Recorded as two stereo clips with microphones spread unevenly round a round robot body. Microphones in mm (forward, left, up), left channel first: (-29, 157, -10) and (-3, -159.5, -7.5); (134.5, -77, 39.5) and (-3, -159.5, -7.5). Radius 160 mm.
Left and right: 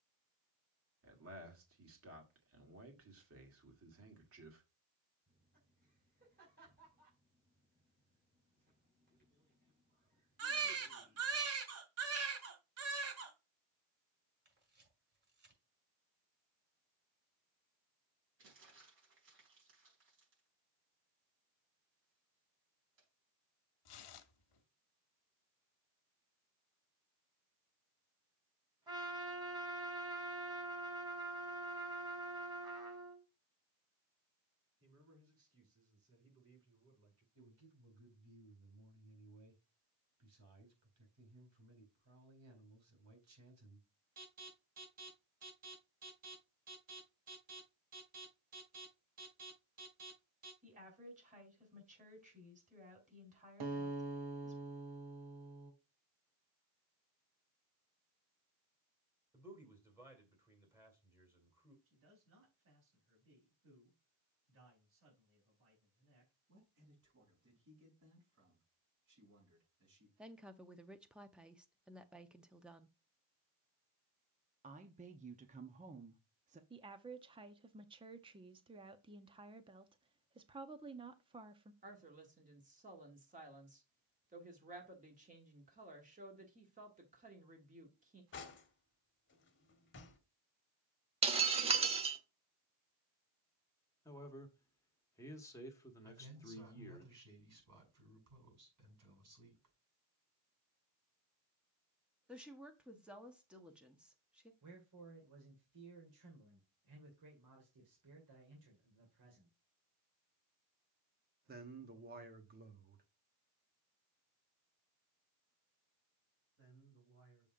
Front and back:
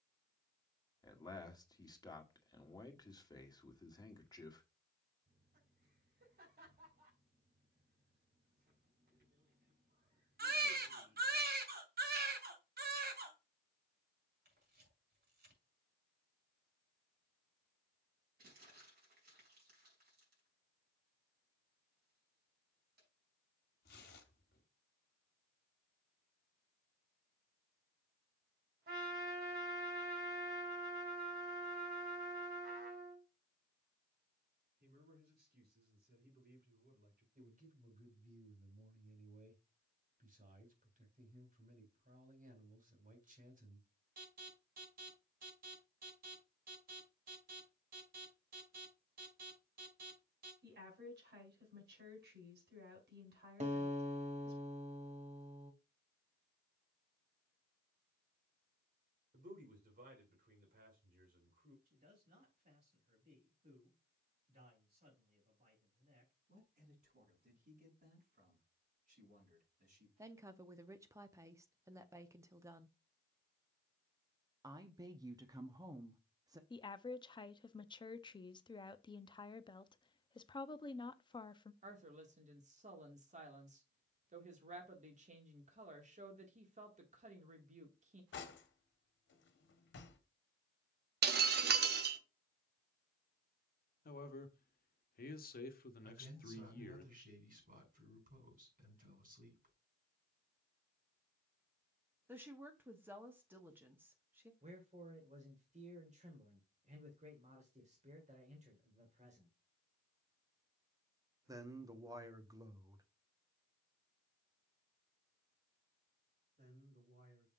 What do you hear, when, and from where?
1.0 s a man speaking: 45° right, 2 m
5.3 s laughter: 145° right, 3.5 m
10.4 s a baby crying: 130° right, 1.8 m
14.4 s a camera shutter: 145° right, 5.5 m
18.4 s crumpling: 135° right, 5 m
23.9 s tearing paper: 75° left, 1.0 m
28.9 s a trumpet: 160° right, 3 m
34.8 s a man speaking: 135° right, 5.5 m
37.4 s a man speaking: 125° right, 4.5 m
44.2 s an alarm: 145° right, 3.5 m
50.6 s a woman speaking: 150° right, 4 m
53.6 s a guitar: 105° right, 1.8 m
59.3 s a man speaking: 165° right, 2 m
61.9 s a man speaking: 135° right, 4.5 m
66.5 s a man speaking: 130° right, 5 m
70.2 s a woman speaking: 170° right, 0.6 m
74.6 s a woman speaking: 140° right, 0.7 m
76.7 s a woman speaking: 35° right, 0.6 m
81.8 s a woman speaking: 150° right, 1.5 m
88.3 s cutlery clinking: 40° left, 1.1 m
91.2 s breaking glass: 160° right, 0.9 m
94.0 s a man speaking: 20° left, 1.2 m
96.0 s a man speaking: 125° right, 6 m
102.3 s a woman speaking: 170° right, 1.1 m
104.6 s a man speaking: 115° right, 2.5 m
111.5 s a man speaking: 130° right, 1.2 m
116.6 s a man speaking: 135° right, 4 m